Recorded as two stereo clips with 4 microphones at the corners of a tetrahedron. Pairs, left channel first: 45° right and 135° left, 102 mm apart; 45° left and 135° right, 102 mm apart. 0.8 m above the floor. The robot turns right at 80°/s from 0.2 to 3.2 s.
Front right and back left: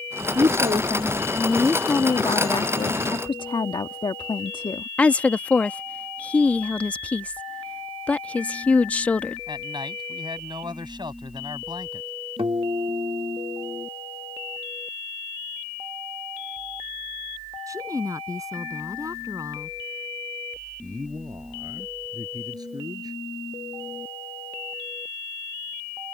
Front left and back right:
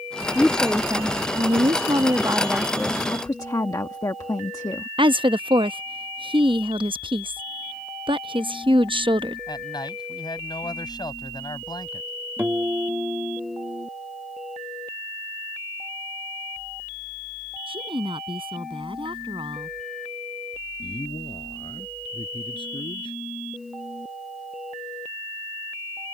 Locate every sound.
0.3 s a woman speaking: 125° left; by 4.9 s 10° right
5.0 s a woman speaking: 120° right
9.5 s a man speaking: 90° left
12.4 s a guitar: 155° left
17.7 s a woman speaking: 170° right
20.8 s a man speaking: 85° left